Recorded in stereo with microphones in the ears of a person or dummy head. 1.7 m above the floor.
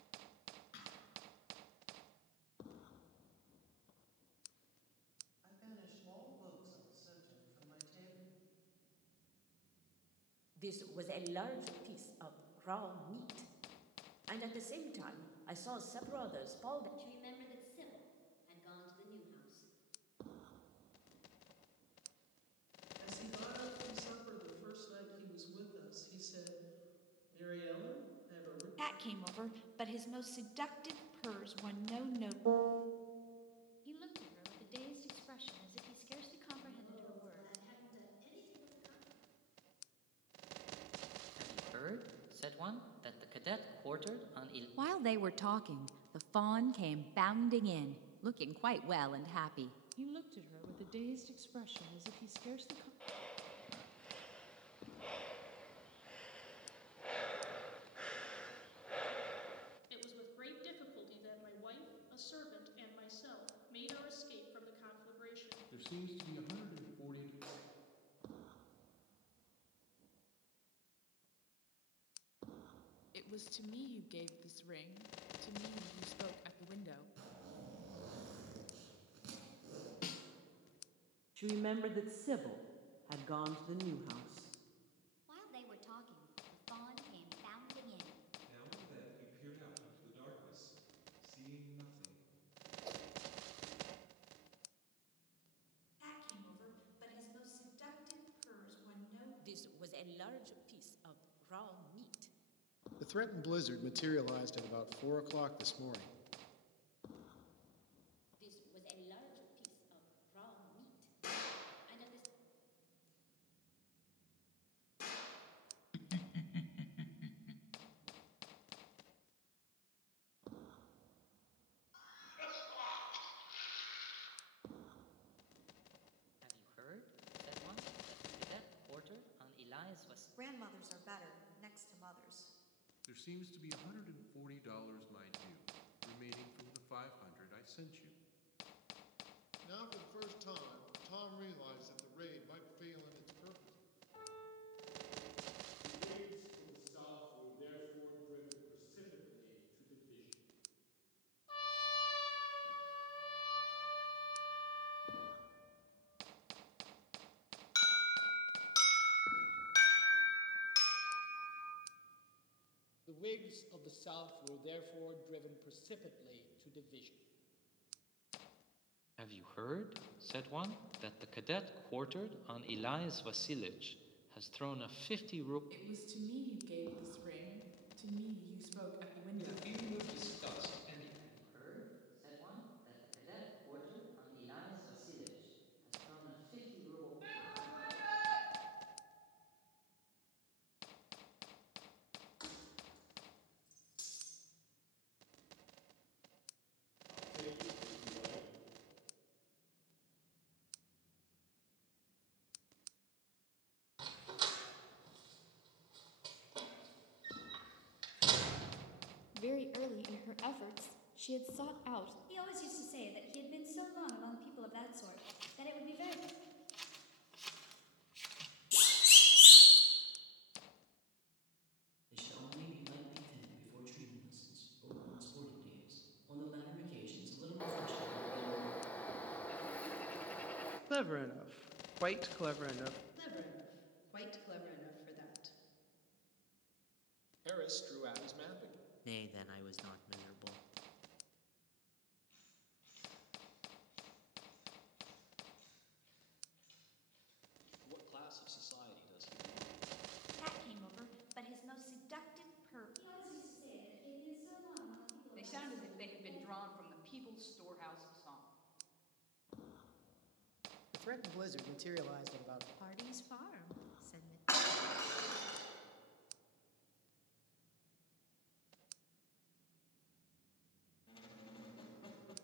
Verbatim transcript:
This was a large piece of raw meat, and at the same time, I saw several others fall down. She remembered that Sybil had gone to the new house. As he got up from supper the first night he was with us, he said, "Mary Ellen, I have a..." Pat came over, but his most seductive purrs won no note. He looked at her with a dazed expression as if he scarcely comprehended her words. Heard, said one, that the cadet quartered on Il... While they were talking, the fawn came bounding in, looking quite well and happy. He looked at her with a dazed expression as if he scarcely... It was with great difficulty that my wife, a servant, and myself made our escape from the conflagration. There seems to be one hundred forty... It was to me you gave this ring. To me you spoke at the window. She remembered that Sybil had gone to the new house. While they were talking, the fawn came bounding in. Now and then he peered out into the darkness, seeing nothing. Pat came over, but his most seductive purrs won no... This was a large piece of raw meat. The threatened blizzard materialized at about four o'clock this morning. This was a large piece of raw meat. And at this... Have you heard? Said one that the cadet quartered on Elias was... Grandmothers are better next to mothers. There seems to be one hundred forty dollars my due, remaining from the five hundred dollars I sent you. Now for the first time, Tom realized that the raid might fail in its purpose. The raids from the south were therefore driven precipitately to division. The Whigs of the South were therefore driven precipitately to division. Have you heard, said one, that the cadet quartered on Elias Vasilich has thrown a fifty ruble... It was to me you gave this ring. To me you spoke at the window. With a feeling of disgust and... Have you heard, said one, that the cadet quartered on Elias Vasilich has thrown a fifty ruble... Very early in her efforts, she had sought out... He always used to say that he had been so long among people of that sort, that it would be very... They should only be lightly fed before treatment lessons, or on sporting days. On the latter occasions, a little more... Clever enough. Quite clever enough. Clever enough. Quite clever enough for that. Harris drew out his mapping. Nay, then I was not miserable. What class of society does he belong to? Pat came over, but his most seductive purr... He always used to say that he had been so long. They sounded as if they had been drawn from the People's Storehouse of Song. The threatened blizzard materialized at about... Party's Farm, said Mitch.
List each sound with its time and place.
0.7 s a thud: 55° left (ahead or behind), 7.5 m
5.4 s a woman speaking: 20° right (ahead or behind), 8 m
10.6 s a woman speaking: 15° right (ahead or behind), 2 m
17.0 s a woman speaking: 50° left (ahead or behind), 5 m
23.0 s a woman speaking: 75° right (ahead or behind), 7 m
28.8 s a woman speaking: centre (ahead or behind), 2 m
32.5 s a piano: 65° right (ahead or behind), 1.4 m
33.9 s a woman speaking: 10° left (ahead or behind), 2.5 m
36.6 s a woman speaking: 75° left (ahead or behind), 7.5 m
41.4 s a man speaking: 25° right (ahead or behind), 1.5 m
44.8 s a woman speaking: 70° right (ahead or behind), 0.5 m
50.0 s a woman speaking: 30° right (ahead or behind), 0.7 m
53.0 s breathing: 10° left (ahead or behind), 0.6 m
59.9 s a woman speaking: 60° left (ahead or behind), 3.5 m
65.7 s a man speaking: 30° left (ahead or behind), 2.5 m
67.4 s a gunshot: 10° left (ahead or behind), 7 m
73.1 s a woman speaking: 65° left (ahead or behind), 0.9 m
77.2 s a zipper: 75° right (ahead or behind), 5.5 m
80.0 s a snare drum: 50° left (ahead or behind), 1.5 m
81.4 s a woman speaking: 35° right (ahead or behind), 1.0 m
85.3 s a woman speaking: 75° right (ahead or behind), 2 m
88.5 s a man speaking: 60° right (ahead or behind), 9 m
92.8 s a whoosh: 25° right (ahead or behind), 1.3 m
96.0 s a woman speaking: 70° left (ahead or behind), 6 m
99.4 s a woman speaking: 80° right, 1.2 m
103.0 s a man speaking: 70° left (ahead or behind), 1.0 m
108.3 s a woman speaking: 45° left (ahead or behind), 3 m
111.2 s a gunshot: 55° left (ahead or behind), 3 m
115.9 s laughter: 70° left (ahead or behind), 1.5 m
121.9 s a cough: 50° left (ahead or behind), 5.5 m
126.4 s a man speaking: 35° right (ahead or behind), 1.5 m
130.4 s a woman speaking: 15° right (ahead or behind), 2 m
133.1 s a man speaking: 65° left (ahead or behind), 1.5 m
139.6 s a man speaking: 55° left (ahead or behind), 2 m
144.1 s a piano: 40° left (ahead or behind), 6.5 m
145.8 s a man speaking: 85° left, 4 m
151.5 s a trumpet: 30° left (ahead or behind), 2.5 m
157.8 s an alarm: 20° left (ahead or behind), 4.5 m
163.1 s a man speaking: 30° left (ahead or behind), 1.4 m
169.2 s a man speaking: 5° left (ahead or behind), 1.1 m
175.7 s a woman speaking: 65° right (ahead or behind), 3 m
179.4 s a man speaking: 35° left (ahead or behind), 7 m
181.2 s a man speaking: 20° right (ahead or behind), 5.5 m
187.2 s a shout: 85° right, 4.5 m
192.4 s keys jangling: 30° left (ahead or behind), 3 m
197.1 s a man speaking: 20° left (ahead or behind), 8.5 m
204.0 s a dog barking: 30° right (ahead or behind), 2.5 m
209.3 s a woman speaking: 40° left (ahead or behind), 1.1 m
212.3 s a woman speaking: 40° left (ahead or behind), 2.5 m
215.2 s scissors: centre (ahead or behind), 2.0 m
218.7 s a siren: 50° left (ahead or behind), 3.5 m; by 219.8 s 60° left (ahead or behind), 4.5 m
222.1 s a man speaking: 40° right (ahead or behind), 8 m
227.6 s a bird: 10° left (ahead or behind), 1.1 m
230.9 s a woman speaking: 5° left (ahead or behind), 0.8 m
233.2 s a woman speaking: 55° left (ahead or behind), 3.5 m
237.4 s a man speaking: 75° right (ahead or behind), 2.5 m
239.0 s a man speaking: 80° left, 0.8 m
242.3 s a squeak: 10° left (ahead or behind), 6.5 m
247.8 s a man speaking: 50° left (ahead or behind), 2.5 m
250.4 s a woman speaking: 5° left (ahead or behind), 2.5 m
253.0 s a woman speaking: 35° left (ahead or behind), 7.5 m
255.3 s a woman speaking: 10° left (ahead or behind), 3.5 m
260.9 s a man speaking: 65° right (ahead or behind), 1.1 m
262.8 s a woman speaking: 55° left (ahead or behind), 1.2 m
264.5 s breaking glass: 20° left (ahead or behind), 7.5 m
271.1 s a squeak: 30° left (ahead or behind), 2.5 m